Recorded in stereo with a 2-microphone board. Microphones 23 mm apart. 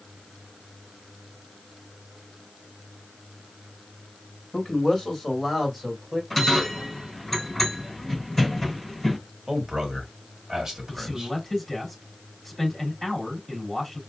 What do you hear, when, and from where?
4.5 s a man speaking: 35° left (ahead or behind), 1.9 m; by 6.2 s centre (ahead or behind), 2 m
6.3 s a bell: 10° left (ahead or behind), 3.5 m
9.5 s a man speaking: 25° right (ahead or behind), 1.5 m
10.9 s a man speaking: 15° left (ahead or behind), 2.5 m